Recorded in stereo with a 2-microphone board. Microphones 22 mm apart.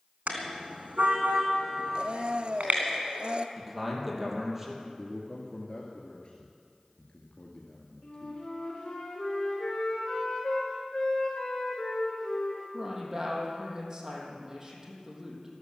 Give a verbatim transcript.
Like the governorship? If you look up from that verse, you can chord it down in the key. Ronnie bowed her head silently as she took the lute.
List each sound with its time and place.
0.3 s a car horn: 75° right (ahead or behind), 2.5 m
1.9 s a blender: 50° right (ahead or behind), 0.8 m
3.6 s a man speaking: 5° right (ahead or behind), 4 m
5.0 s a man speaking: 45° left (ahead or behind), 2 m
8.0 s a flute: 45° left (ahead or behind), 6 m
12.7 s a woman speaking: 20° right (ahead or behind), 4.5 m